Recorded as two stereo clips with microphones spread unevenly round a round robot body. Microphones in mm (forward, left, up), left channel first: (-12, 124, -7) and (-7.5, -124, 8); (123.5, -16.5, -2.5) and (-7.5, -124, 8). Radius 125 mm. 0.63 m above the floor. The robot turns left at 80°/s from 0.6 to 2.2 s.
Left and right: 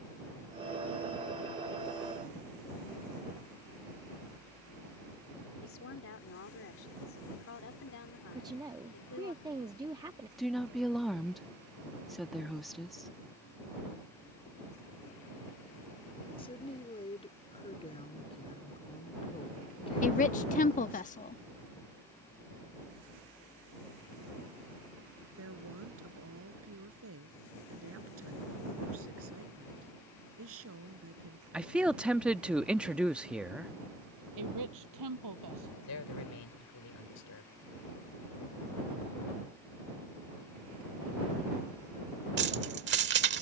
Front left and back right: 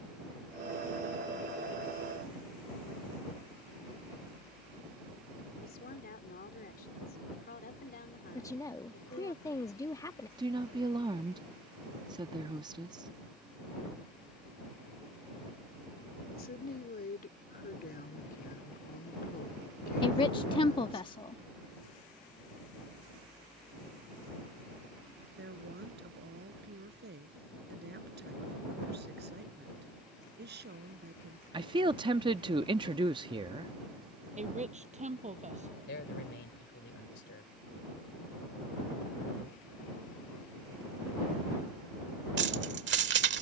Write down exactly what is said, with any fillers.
We swarmed out in all directions, crawled up and down the harbour. But you know, queer things do happen. Do not be alarmed, said their hostess. Sydney laid her down again on the floor. A rich temple vessel. Their want of all pure faith and appetite for loose excitement is shown by... I feel tempted to introduce here... a rich temple vessel. There they remain completely undisturbed.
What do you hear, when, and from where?
5.6 s a woman speaking: 65° left
8.3 s a woman speaking: 20° right
10.4 s a woman speaking: 175° left
16.4 s a woman speaking: 25° left
20.0 s a woman speaking: 70° left
25.4 s a woman speaking: 125° right
31.5 s a man speaking: 175° right
34.4 s a woman speaking: 95° right
35.9 s a man speaking: 70° left
42.4 s keys jangling: 135° right